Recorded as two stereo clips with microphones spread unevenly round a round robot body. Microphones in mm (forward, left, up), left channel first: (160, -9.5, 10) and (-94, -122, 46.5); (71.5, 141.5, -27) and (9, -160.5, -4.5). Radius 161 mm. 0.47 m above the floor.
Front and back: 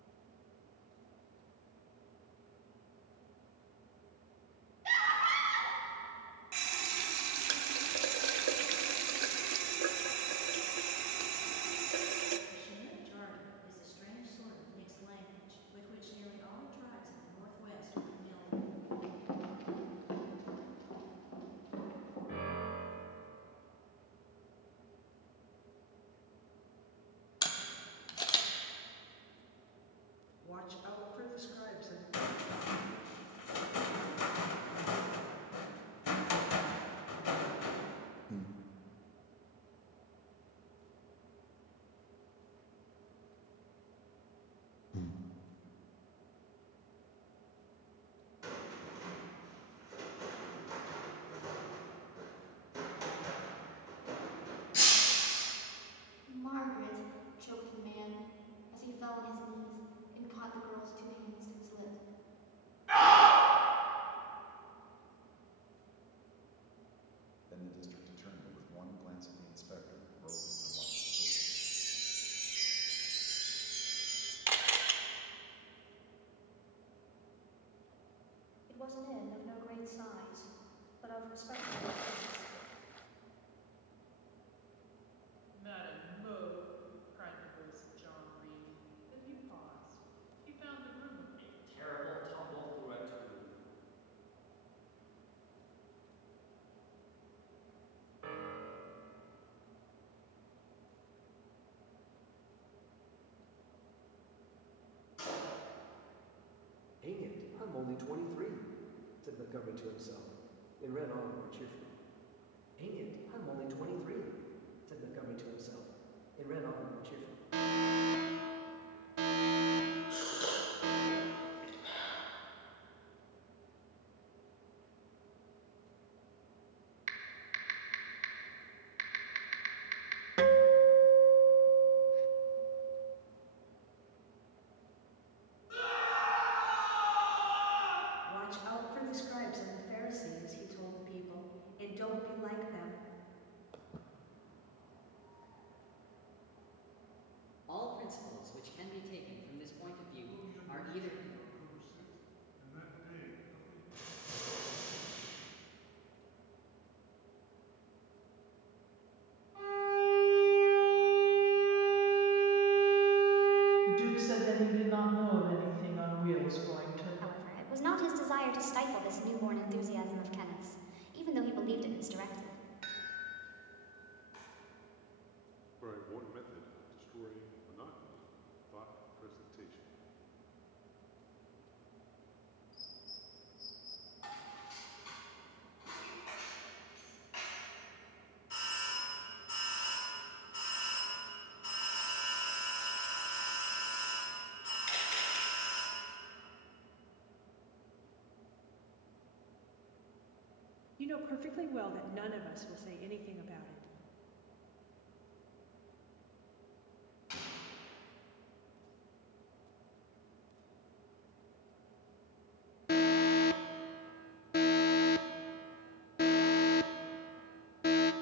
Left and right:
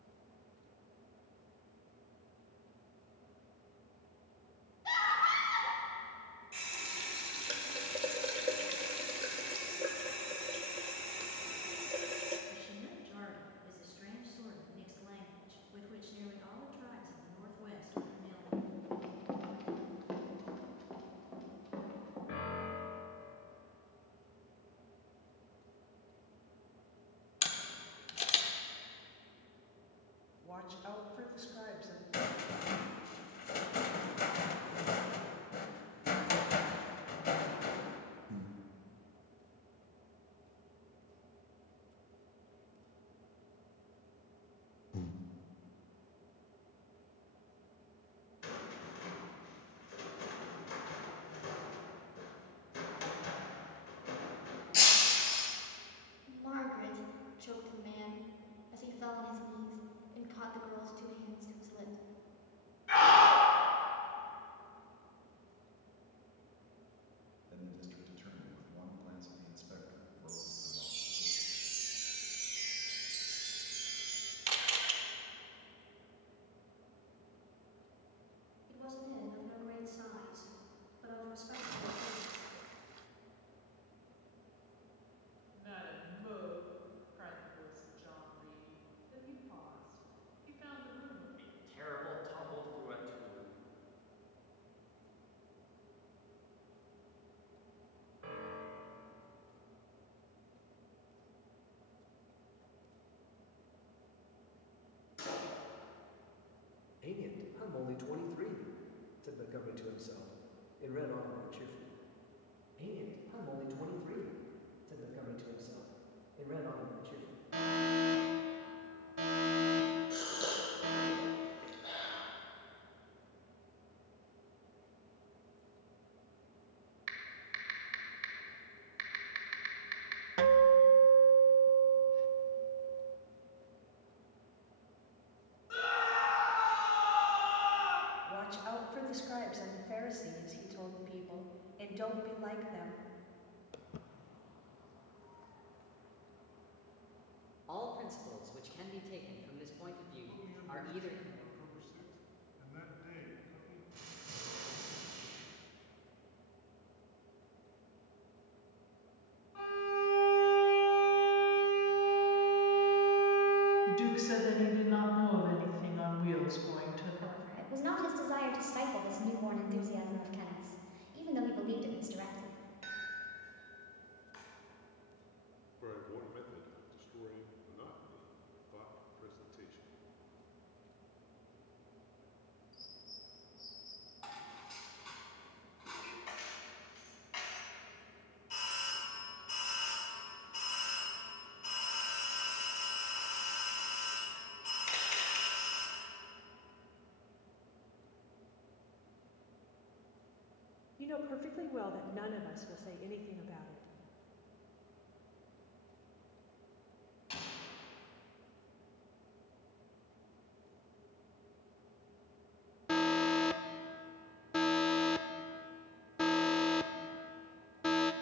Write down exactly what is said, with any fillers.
The Chinook Jargon is a strange sort of mixed language with which nearly all the tribes of the Northwest are familiar. Watch out for the scribes and Hmm. Hmm. Margaret, choked the man as he fell on his knees and caught the girl's two hands to his lips. Then the district attorney, with one glance at the inspector, rose and walked to the door. It was an inn of no great size, but of respectable appearance. Madam Maude, cried the voice of John Reed. Then he paused. He found the groom. A terrible tumble through and through. Hang it, I'm only twenty-three, said Montgomery to himself, and read on more cheerfully. Hang it, I'm only twenty-three, said Montgomery to himself, and read on more cheerfully. Watch out for the scribes and the Pharisees, he told the people, and don't be like them. All principles which can be taken from this point of view are either October sixth, and that day The Duke said that he did not know of anything on wheels going to... However, it was not his desire to stifle this newborn enthusiasm of Kenneth's, even though he believed it misdirected. Try one method of destroying monotony in thought presentation. You know perfectly well that none of us will say anything about it.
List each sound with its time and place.
4.8 s a scream: 145° left, 1.5 m
6.5 s a running tap: 175° right, 0.7 m
12.5 s a woman speaking: 15° right, 4.5 m
18.0 s running footsteps: 10° right, 1.0 m
22.3 s a piano: 95° left, 3 m
27.4 s a camera shutter: 60° left, 0.9 m
30.4 s a woman speaking: 15° right, 2.5 m
32.1 s a rattle: 15° left, 1.0 m
38.3 s breathing: 70° right, 1.6 m
44.9 s breathing: 30° left, 0.7 m
48.4 s a rattle: 120° left, 1.5 m
54.7 s breaking glass: 80° left, 3 m
56.3 s a woman speaking: 30° left, 2.5 m
62.9 s a scream: 105° left, 1.7 m
67.5 s a man speaking: 50° right, 1.9 m
70.3 s a chime: 95° right, 1.9 m
74.5 s a camera shutter: 70° right, 1.2 m
78.7 s a woman speaking: 55° right, 3 m
81.5 s a splash: 60° right, 0.7 m
85.5 s a woman speaking: 130° right, 2.5 m
91.4 s a man speaking: 10° right, 5 m
98.2 s a piano: 145° right, 1.7 m
105.2 s a door slam: 20° left, 4.5 m
107.0 s a man speaking: 125° left, 1.6 m
112.8 s a man speaking: 165° right, 2.5 m
117.5 s an alarm: 155° right, 2.0 m
120.1 s a gasp: straight ahead, 3.5 m
127.1 s typing on a keyboard: 90° right, 1.6 m
130.4 s a guitar: 100° right, 0.6 m
135.7 s a scream: 50° left, 2.5 m
138.3 s a woman speaking: 10° right, 3 m
143.7 s footsteps: 130° left, 0.5 m; by 147.6 s 35° left, 2.5 m
147.7 s a man speaking: 5° right, 1.3 m
150.2 s a man speaking: 60° left, 3 m
153.9 s an explosion: 60° right, 1.1 m
159.6 s a violin: 125° left, 2.5 m
163.9 s a woman speaking: 125° left, 2.5 m
167.2 s a woman speaking: 170° right, 1.7 m
172.8 s a chime: 170° right, 2.5 m
174.3 s a drawer: 60° left, 3 m
175.8 s a man speaking: 100° left, 1.0 m
182.7 s a bird: straight ahead, 1.5 m
184.2 s dishes clattering: 10° right, 2.5 m
186.3 s keys jangling: 60° left, 3 m
188.5 s a doorbell: 20° left, 2 m
194.9 s a camera shutter: 10° left, 2.5 m
201.0 s a woman speaking: 150° left, 0.9 m
207.3 s an explosion: 5° left, 1.6 m
212.9 s an alarm: 5° right, 0.5 m